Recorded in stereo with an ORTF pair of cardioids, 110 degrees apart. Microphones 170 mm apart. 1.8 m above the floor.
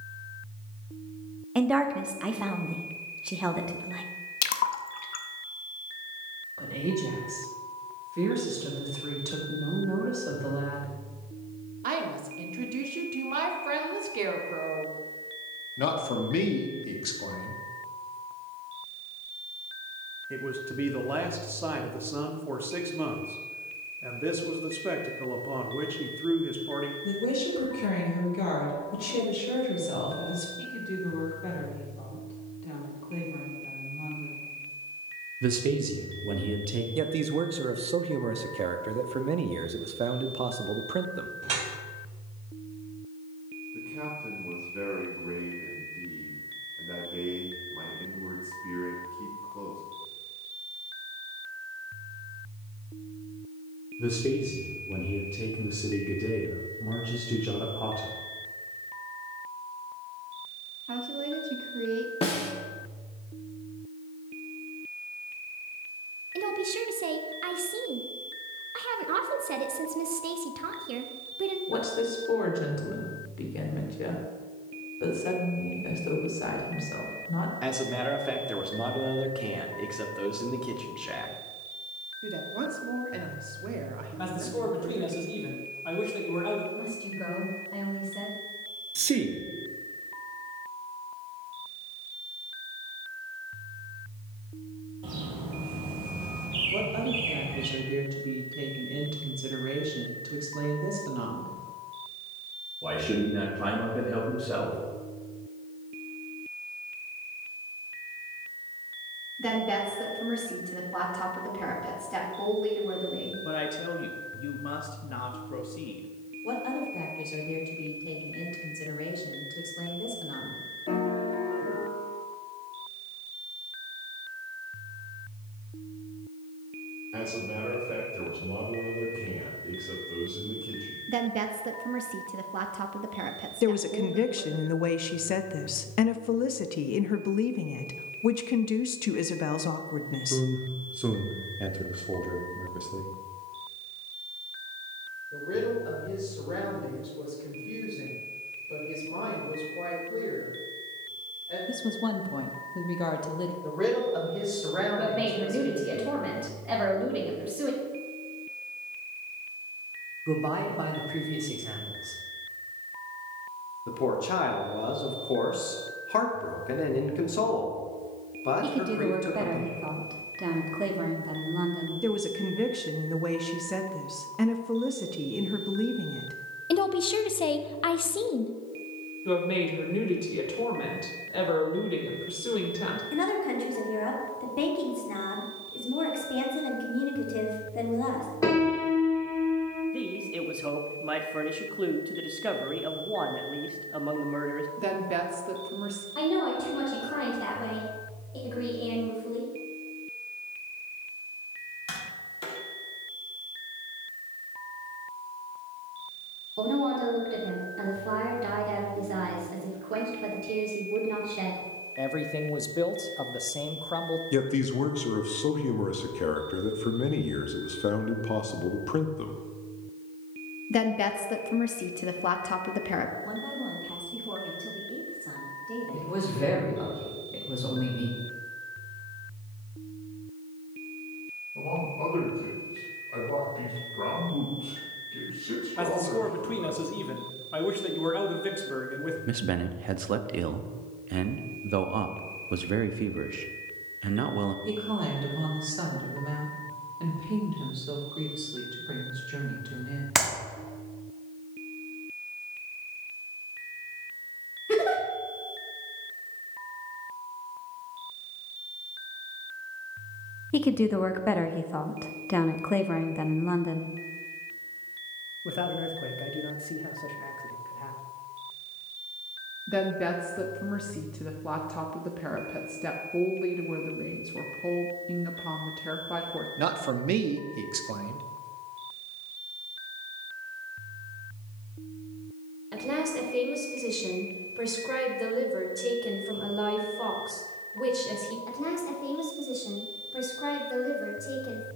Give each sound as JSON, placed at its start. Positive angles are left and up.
{"t": 1.6, "sound": "a woman speaking", "azimuth_deg": -5, "distance_m": 0.8}
{"t": 4.4, "sound": "a splash", "azimuth_deg": 65, "distance_m": 0.6}
{"t": 6.6, "sound": "a woman speaking", "azimuth_deg": -20, "distance_m": 2.5}
{"t": 11.8, "sound": "a woman speaking", "azimuth_deg": -55, "distance_m": 1.1}
{"t": 15.8, "sound": "a man speaking", "azimuth_deg": 65, "distance_m": 1.1}
{"t": 20.3, "sound": "a man speaking", "azimuth_deg": -15, "distance_m": 1.0}
{"t": 27.0, "sound": "a woman speaking", "azimuth_deg": 60, "distance_m": 2.5}
{"t": 30.6, "sound": "a woman speaking", "azimuth_deg": 45, "distance_m": 2.0}
{"t": 35.4, "sound": "a man speaking", "azimuth_deg": -60, "distance_m": 1.0}
{"t": 37.0, "sound": "a man speaking", "azimuth_deg": -40, "distance_m": 0.6}
{"t": 41.4, "sound": "dripping", "azimuth_deg": -45, "distance_m": 2.0}
{"t": 43.7, "sound": "a man speaking", "azimuth_deg": -15, "distance_m": 2.0}
{"t": 54.0, "sound": "a man speaking", "azimuth_deg": 10, "distance_m": 1.3}
{"t": 60.9, "sound": "a woman speaking", "azimuth_deg": -45, "distance_m": 1.1}
{"t": 62.2, "sound": "a snare drum", "azimuth_deg": 35, "distance_m": 1.3}
{"t": 66.3, "sound": "a woman speaking", "azimuth_deg": -65, "distance_m": 0.7}
{"t": 71.7, "sound": "a woman speaking", "azimuth_deg": 65, "distance_m": 1.6}
{"t": 77.6, "sound": "a man speaking", "azimuth_deg": -5, "distance_m": 1.2}
{"t": 82.2, "sound": "a woman speaking", "azimuth_deg": -60, "distance_m": 1.2}
{"t": 84.2, "sound": "a man speaking", "azimuth_deg": 25, "distance_m": 2.0}
{"t": 86.7, "sound": "a woman speaking", "azimuth_deg": 5, "distance_m": 3.0}
{"t": 89.0, "sound": "a man speaking", "azimuth_deg": -40, "distance_m": 0.8}
{"t": 95.0, "sound": "a bird", "azimuth_deg": -30, "distance_m": 2.0}
{"t": 96.7, "sound": "a woman speaking", "azimuth_deg": -65, "distance_m": 1.0}
{"t": 102.8, "sound": "a man speaking", "azimuth_deg": -5, "distance_m": 3.0}
{"t": 109.4, "sound": "a woman speaking", "azimuth_deg": 5, "distance_m": 2.5}
{"t": 113.4, "sound": "a woman speaking", "azimuth_deg": 55, "distance_m": 0.7}
{"t": 116.4, "sound": "a woman speaking", "azimuth_deg": 55, "distance_m": 1.6}
{"t": 120.9, "sound": "a piano", "azimuth_deg": 35, "distance_m": 0.9}
{"t": 127.1, "sound": "a man speaking", "azimuth_deg": -35, "distance_m": 2.5}
{"t": 131.1, "sound": "a woman speaking", "azimuth_deg": -50, "distance_m": 0.6}
{"t": 133.6, "sound": "a woman speaking", "azimuth_deg": 60, "distance_m": 0.5}
{"t": 140.3, "sound": "a man speaking", "azimuth_deg": -10, "distance_m": 1.0}
{"t": 145.3, "sound": "a woman speaking", "azimuth_deg": 50, "distance_m": 2.5}
{"t": 151.7, "sound": "a woman speaking", "azimuth_deg": 25, "distance_m": 0.6}
{"t": 153.6, "sound": "a woman speaking", "azimuth_deg": 0, "distance_m": 2.5}
{"t": 155.0, "sound": "a woman speaking", "azimuth_deg": -10, "distance_m": 3.0}
{"t": 160.3, "sound": "a man speaking", "azimuth_deg": -20, "distance_m": 1.6}
{"t": 163.9, "sound": "a man speaking", "azimuth_deg": 55, "distance_m": 1.1}
{"t": 168.6, "sound": "a woman speaking", "azimuth_deg": -25, "distance_m": 1.2}
{"t": 172.0, "sound": "a woman speaking", "azimuth_deg": 0, "distance_m": 0.6}
{"t": 176.7, "sound": "a woman speaking", "azimuth_deg": 30, "distance_m": 0.5}
{"t": 179.2, "sound": "a woman speaking", "azimuth_deg": 30, "distance_m": 1.7}
{"t": 183.1, "sound": "a woman speaking", "azimuth_deg": 55, "distance_m": 1.5}
{"t": 188.4, "sound": "a piano", "azimuth_deg": 20, "distance_m": 2.0}
{"t": 189.9, "sound": "a man speaking", "azimuth_deg": -10, "distance_m": 0.9}
{"t": 194.8, "sound": "a woman speaking", "azimuth_deg": -40, "distance_m": 1.0}
{"t": 196.2, "sound": "a woman speaking", "azimuth_deg": 25, "distance_m": 2.5}
{"t": 201.9, "sound": "tapping", "azimuth_deg": 35, "distance_m": 1.6}
{"t": 206.6, "sound": "a woman speaking", "azimuth_deg": -55, "distance_m": 1.5}
{"t": 212.0, "sound": "a man speaking", "azimuth_deg": 20, "distance_m": 0.5}
{"t": 214.3, "sound": "a man speaking", "azimuth_deg": 45, "distance_m": 0.7}
{"t": 220.7, "sound": "a woman speaking", "azimuth_deg": 50, "distance_m": 0.7}
{"t": 223.2, "sound": "a woman speaking", "azimuth_deg": 10, "distance_m": 2.5}
{"t": 225.9, "sound": "a man speaking", "azimuth_deg": 15, "distance_m": 2.5}
{"t": 231.6, "sound": "a man speaking", "azimuth_deg": 65, "distance_m": 2.5}
{"t": 235.8, "sound": "a man speaking", "azimuth_deg": 10, "distance_m": 1.0}
{"t": 239.3, "sound": "a man speaking", "azimuth_deg": -55, "distance_m": 0.5}
{"t": 244.7, "sound": "a woman speaking", "azimuth_deg": -30, "distance_m": 1.9}
{"t": 250.2, "sound": "a clap", "azimuth_deg": 0, "distance_m": 1.2}
{"t": 254.7, "sound": "a giggle", "azimuth_deg": 10, "distance_m": 1.8}
{"t": 260.5, "sound": "a woman speaking", "azimuth_deg": 15, "distance_m": 0.5}
{"t": 265.4, "sound": "a man speaking", "azimuth_deg": 60, "distance_m": 0.7}
{"t": 269.7, "sound": "a woman speaking", "azimuth_deg": 5, "distance_m": 0.7}
{"t": 276.6, "sound": "a man speaking", "azimuth_deg": -65, "distance_m": 0.7}
{"t": 282.7, "sound": "a woman speaking", "azimuth_deg": 0, "distance_m": 2.0}
{"t": 288.5, "sound": "a woman speaking", "azimuth_deg": 20, "distance_m": 1.7}